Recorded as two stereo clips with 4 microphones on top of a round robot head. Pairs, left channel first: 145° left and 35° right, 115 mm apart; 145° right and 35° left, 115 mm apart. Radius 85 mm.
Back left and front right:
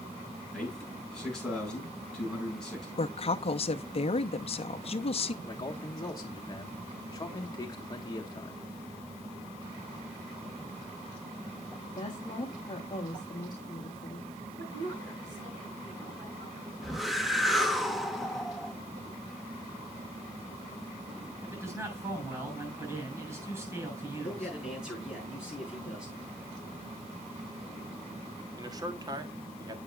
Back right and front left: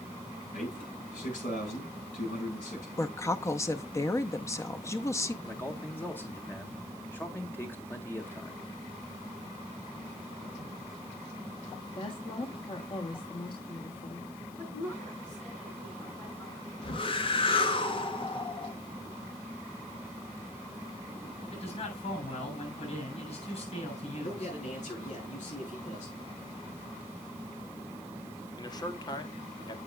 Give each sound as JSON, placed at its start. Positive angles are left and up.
{"t": 0.5, "sound": "a man speaking", "azimuth_deg": -135, "distance_m": 7.5}
{"t": 3.0, "sound": "a woman speaking", "azimuth_deg": 155, "distance_m": 0.7}
{"t": 5.4, "sound": "a man speaking", "azimuth_deg": 160, "distance_m": 1.1}
{"t": 11.9, "sound": "a woman speaking", "azimuth_deg": -175, "distance_m": 1.6}
{"t": 14.6, "sound": "a woman speaking", "azimuth_deg": -60, "distance_m": 7.0}
{"t": 16.8, "sound": "a whoosh", "azimuth_deg": -130, "distance_m": 1.4}
{"t": 21.4, "sound": "a man speaking", "azimuth_deg": -105, "distance_m": 7.0}
{"t": 24.2, "sound": "a man speaking", "azimuth_deg": -125, "distance_m": 7.0}
{"t": 28.6, "sound": "a man speaking", "azimuth_deg": -90, "distance_m": 1.6}